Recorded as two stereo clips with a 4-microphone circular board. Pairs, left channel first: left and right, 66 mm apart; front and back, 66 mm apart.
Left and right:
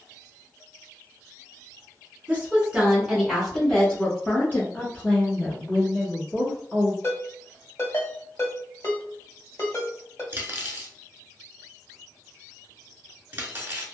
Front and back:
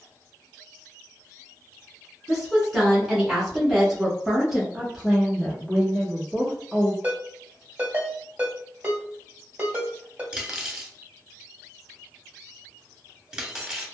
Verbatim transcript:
This was done and the aspen beds were burnt and I planned that when they were both old.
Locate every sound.
2.3 s a woman speaking: 95° right, 1.3 m; by 4.6 s 95° left, 1.4 m
4.7 s a woman speaking: 115° left, 1.3 m
7.0 s a ringtone: 125° left, 1.7 m
10.3 s cutlery clinking: 115° right, 0.7 m